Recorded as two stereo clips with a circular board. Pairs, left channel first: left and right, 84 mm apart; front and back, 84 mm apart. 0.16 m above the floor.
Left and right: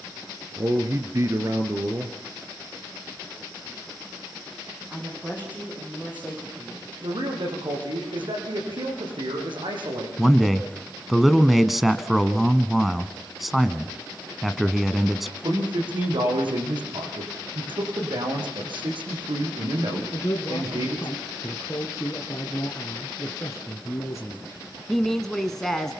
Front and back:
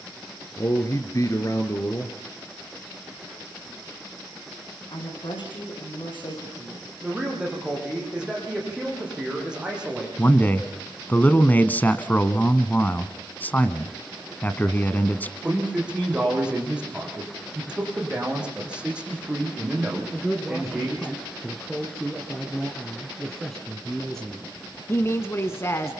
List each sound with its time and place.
0.6 s a man speaking: 45° right, 2.5 m
4.9 s a woman speaking: 20° right, 9.5 m
7.0 s a man speaking: 100° right, 9.5 m
10.2 s a man speaking: 5° right, 1.2 m
15.4 s a man speaking: 105° right, 7.5 m
20.1 s a man speaking: 80° left, 1.8 m
24.9 s a woman speaking: 5° left, 1.2 m